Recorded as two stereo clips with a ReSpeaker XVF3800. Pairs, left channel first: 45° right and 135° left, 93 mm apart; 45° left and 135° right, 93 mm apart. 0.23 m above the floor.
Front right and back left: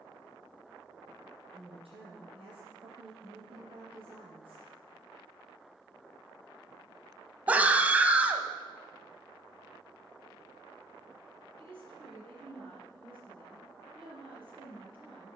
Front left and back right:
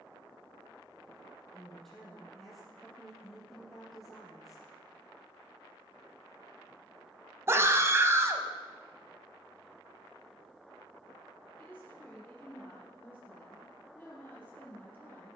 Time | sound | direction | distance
1.5 | a woman speaking | 130° left | 6.5 m
7.5 | a scream | 165° right | 1.3 m
11.6 | a woman speaking | 115° left | 5 m